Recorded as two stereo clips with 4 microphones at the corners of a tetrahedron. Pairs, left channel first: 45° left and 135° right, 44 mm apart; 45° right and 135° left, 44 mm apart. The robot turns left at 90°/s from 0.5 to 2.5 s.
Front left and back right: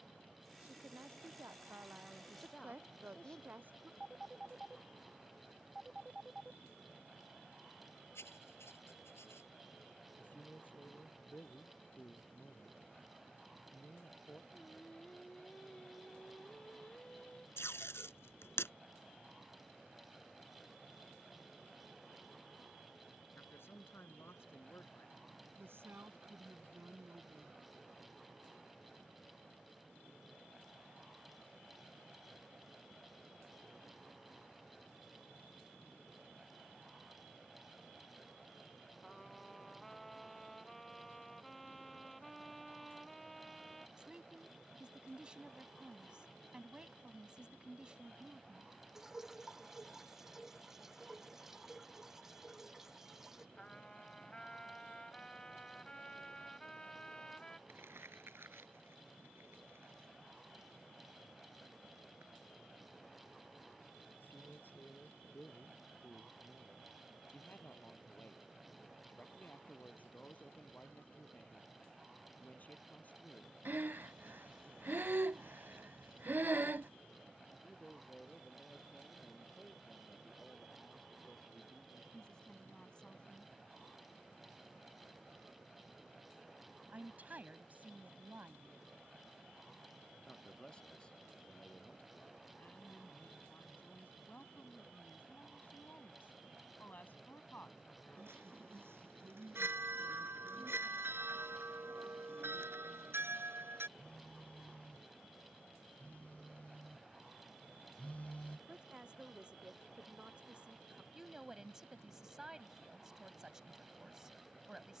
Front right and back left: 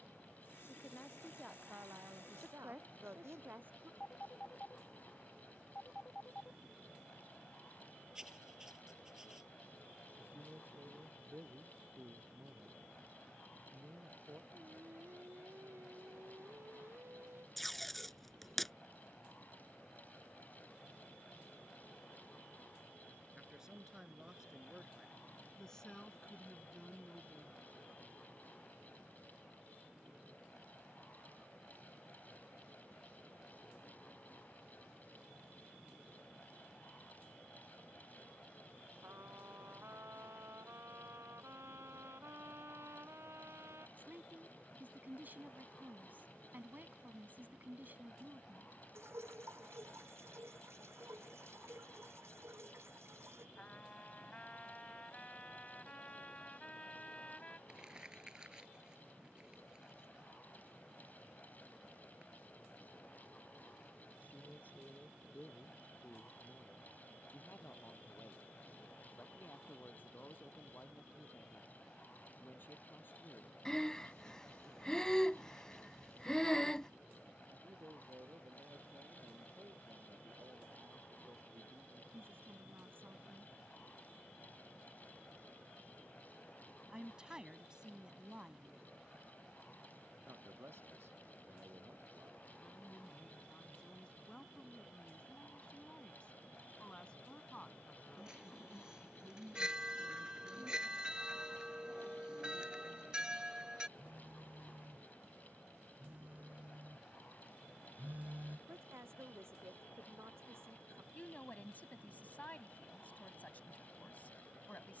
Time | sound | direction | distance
0.6 | a woman speaking | 70° right | ?
2.4 | a woman speaking | 175° right | ?
4.0 | a phone ringing | 60° right | ?
8.2 | writing | 60° left | ?
10.2 | a man speaking | 90° left | ?
14.5 | singing | 115° left | ?
17.6 | tape being pulled | 40° left | ?
23.4 | a man speaking | 60° left | ?
25.6 | a woman speaking | 120° right | ?
39.0 | a trumpet | 130° left | ?
44.0 | a woman speaking | 165° left | ?
49.0 | dripping | 145° left | ?
53.6 | a trumpet | 15° right | ?
57.7 | crumpling | 155° right | ?
64.2 | a man speaking | 5° left | ?
67.3 | a man speaking | 5° right | ?
73.7 | breathing | 115° right | ?
77.5 | a man speaking | 125° left | ?
82.1 | a woman speaking | 110° left | ?
86.9 | a woman speaking | 165° right | ?
90.2 | a man speaking | 115° left | ?
92.6 | a woman speaking | 10° left | ?
98.2 | a chime | 155° right | ?
104.0 | a phone buzzing | 95° left | ?
108.7 | a woman speaking | 160° left | ?
111.1 | a woman speaking | 65° right | ?